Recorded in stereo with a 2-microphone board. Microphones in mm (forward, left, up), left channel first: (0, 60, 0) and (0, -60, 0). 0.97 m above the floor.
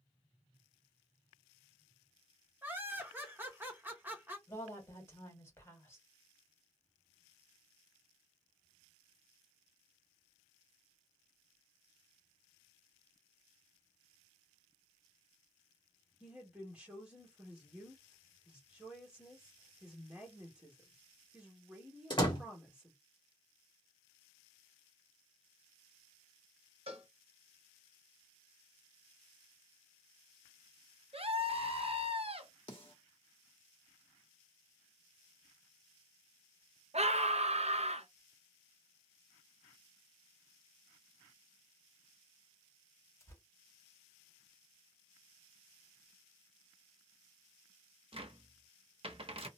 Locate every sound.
2.6 s laughter: 15° right (ahead or behind), 1.2 m
4.5 s a woman speaking: 20° left (ahead or behind), 1.7 m
16.2 s a woman speaking: 10° right (ahead or behind), 1.5 m
22.1 s a door slam: 40° left (ahead or behind), 1.1 m
26.9 s a cowbell: 55° right (ahead or behind), 0.8 m
31.1 s a scream: 50° right (ahead or behind), 0.8 m
32.7 s a snare drum: 50° left (ahead or behind), 0.9 m
36.9 s a scream: 60° right (ahead or behind), 0.5 m
43.2 s tearing paper: 20° left (ahead or behind), 1.4 m
48.1 s a cupboard door: 50° right (ahead or behind), 0.6 m